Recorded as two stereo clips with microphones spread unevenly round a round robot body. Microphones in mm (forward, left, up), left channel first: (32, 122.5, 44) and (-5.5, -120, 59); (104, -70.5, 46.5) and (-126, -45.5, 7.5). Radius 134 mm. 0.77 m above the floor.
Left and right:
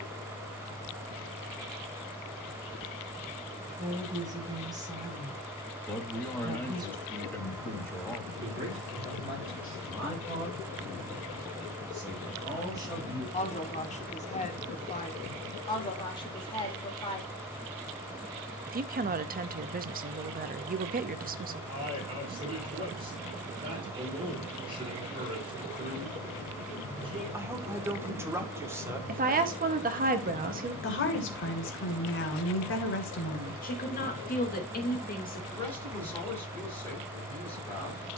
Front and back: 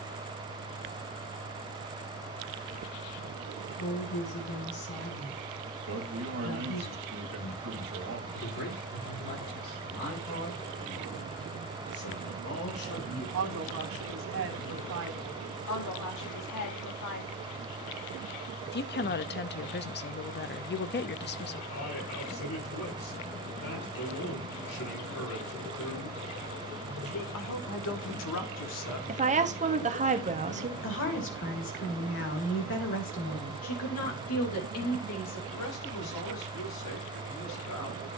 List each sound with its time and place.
3.8 s a woman speaking: 25° right, 6.5 m
5.9 s a man speaking: 160° left, 2.5 m
8.3 s a man speaking: 30° right, 8.5 m
9.8 s a man speaking: 20° right, 6.5 m
13.3 s a woman speaking: 145° left, 1.7 m
15.7 s a woman speaking: 10° left, 3 m
18.7 s a woman speaking: 50° right, 0.8 m
21.7 s a man speaking: 30° right, 8 m
27.3 s a man speaking: 20° right, 1.9 m
29.1 s a woman speaking: 150° right, 1.3 m
30.8 s a woman speaking: 45° left, 2.5 m
33.6 s a woman speaking: 30° left, 2.5 m
35.5 s a man speaking: straight ahead, 7 m